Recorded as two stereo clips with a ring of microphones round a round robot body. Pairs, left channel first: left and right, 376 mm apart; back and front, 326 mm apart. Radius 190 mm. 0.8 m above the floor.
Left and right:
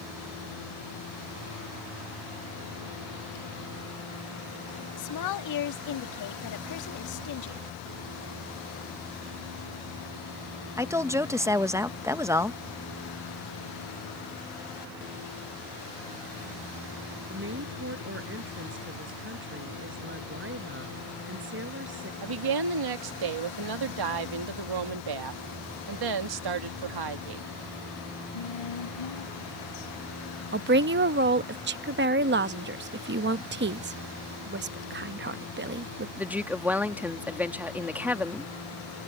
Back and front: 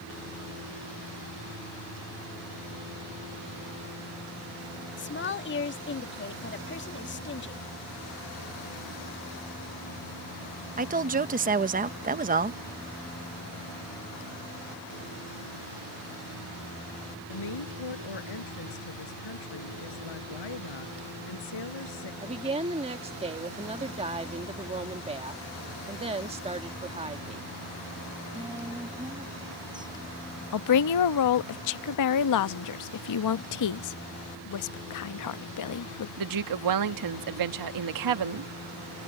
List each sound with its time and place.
5.0 s a woman speaking: 130° left
10.8 s a woman speaking: 15° right
17.3 s a woman speaking: 150° right
22.2 s a woman speaking: 75° right
28.3 s a woman speaking: 75° left
30.5 s a woman speaking: 150° right
36.2 s a woman speaking: 5° right